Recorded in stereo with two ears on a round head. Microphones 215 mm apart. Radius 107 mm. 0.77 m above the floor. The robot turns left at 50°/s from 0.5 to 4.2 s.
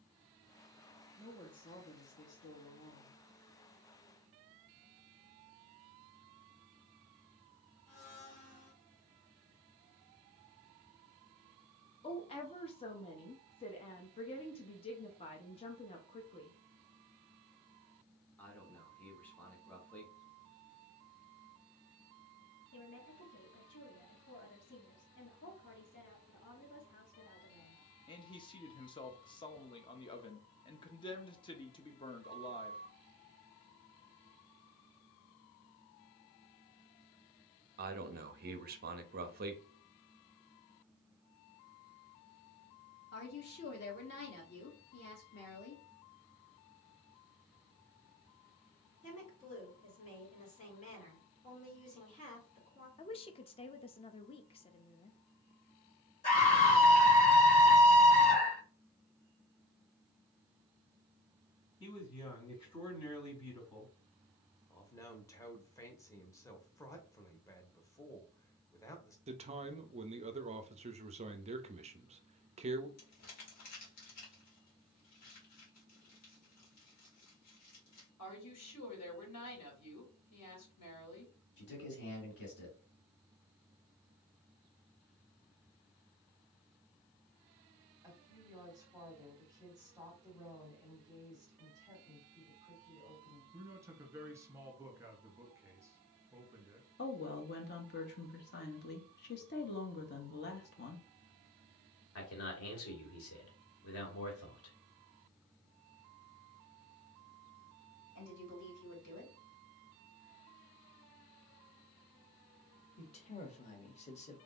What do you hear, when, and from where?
1.2 s a woman speaking: 175° left, 0.9 m; by 3.2 s 70° left, 0.9 m
7.9 s a blender: 30° left (ahead or behind), 2.5 m
12.0 s a woman speaking: 25° left (ahead or behind), 0.8 m
18.4 s a man speaking: 5° left (ahead or behind), 1.3 m
22.7 s a woman speaking: 50° left (ahead or behind), 1.8 m
28.1 s a man speaking: 20° left (ahead or behind), 0.6 m
32.2 s a flute: 30° right (ahead or behind), 0.5 m
37.8 s a man speaking: 40° right (ahead or behind), 0.7 m
43.1 s a woman speaking: 45° left (ahead or behind), 1.1 m
49.0 s a woman speaking: 35° left (ahead or behind), 3 m
53.0 s a woman speaking: 25° left (ahead or behind), 0.5 m
56.2 s a scream: 35° left (ahead or behind), 3 m
61.8 s a man speaking: 20° left (ahead or behind), 3.5 m
64.7 s a man speaking: 15° left (ahead or behind), 0.9 m
69.3 s a man speaking: 25° right (ahead or behind), 0.5 m
73.0 s crumpling: 75° left (ahead or behind), 2.5 m
78.2 s a woman speaking: 75° left (ahead or behind), 3 m
81.6 s a man speaking: 50° left (ahead or behind), 1.9 m
88.0 s a woman speaking: 15° right (ahead or behind), 2 m
93.5 s a man speaking: 10° right (ahead or behind), 1.0 m
97.0 s a woman speaking: 45° left (ahead or behind), 1.2 m
102.2 s a man speaking: 65° left (ahead or behind), 1.8 m
108.2 s a woman speaking: 80° left, 3 m
113.0 s a man speaking: 30° left (ahead or behind), 1.0 m